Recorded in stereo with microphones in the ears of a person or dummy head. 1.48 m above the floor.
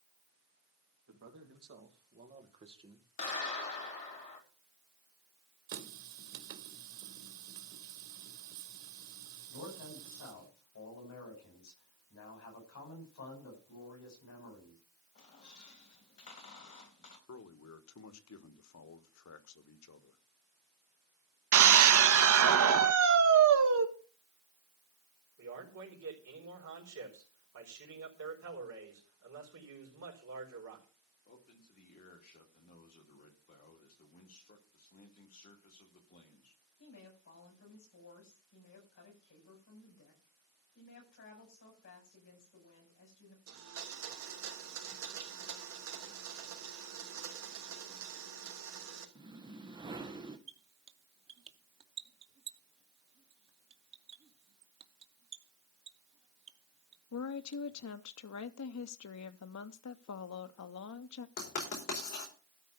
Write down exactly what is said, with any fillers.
The brother himself, while not a Christian, North and South, all Americans, now have a common fund of glorious memory. Early, we are too much given to follow the tracks of each other. We aren't going to get any more Han ships by shooting up their repeller rays unless we use much larger rockets. Up into the air shot the nose of the Red Cloud as the wind struck the slanting surface of the plains. He may have fallen from his horse. He may have cut a caber from the deck. He may have traveled so fast against the wind as to have... Were I to attempt to write the history of the months that followed a long check...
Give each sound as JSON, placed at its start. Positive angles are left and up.
{"t": 1.1, "sound": "a man speaking", "side_deg": -50, "distance_m": 3.0}
{"t": 3.2, "sound": "a clap", "side_deg": 45, "distance_m": 3.5}
{"t": 5.7, "sound": "a running tap", "side_deg": -50, "distance_m": 1.5}
{"t": 9.5, "sound": "a man speaking", "side_deg": 75, "distance_m": 6.5}
{"t": 15.2, "sound": "a squeak", "side_deg": 40, "distance_m": 3.0}
{"t": 17.3, "sound": "a man speaking", "side_deg": 85, "distance_m": 1.4}
{"t": 21.5, "sound": "a scream", "side_deg": -60, "distance_m": 2.0}
{"t": 25.4, "sound": "a man speaking", "side_deg": -55, "distance_m": 4.5}
{"t": 31.3, "sound": "a man speaking", "side_deg": 50, "distance_m": 3.5}
{"t": 36.8, "sound": "a woman speaking", "side_deg": 65, "distance_m": 8.0}
{"t": 43.5, "sound": "a blender", "side_deg": -65, "distance_m": 3.0}
{"t": 49.1, "sound": "a whoosh", "side_deg": -15, "distance_m": 1.4}
{"t": 50.5, "sound": "a squeak", "side_deg": -40, "distance_m": 0.8}
{"t": 57.1, "sound": "a woman speaking", "side_deg": 90, "distance_m": 0.7}
{"t": 61.4, "sound": "writing", "side_deg": 55, "distance_m": 4.5}